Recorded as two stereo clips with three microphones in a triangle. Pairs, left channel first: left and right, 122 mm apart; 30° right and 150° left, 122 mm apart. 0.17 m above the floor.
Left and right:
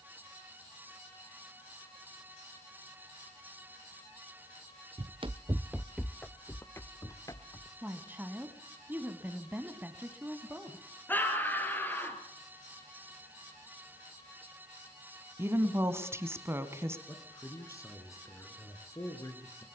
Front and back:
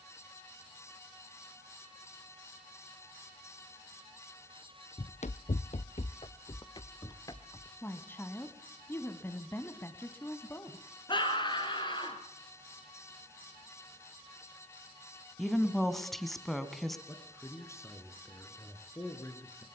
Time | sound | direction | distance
5.0 | running footsteps | 65° right | 0.5 m
7.8 | a woman speaking | 50° right | 1.1 m
11.1 | a scream | 15° left | 3 m
15.4 | a woman speaking | 115° right | 1.4 m
17.1 | a man speaking | 30° left | 2.5 m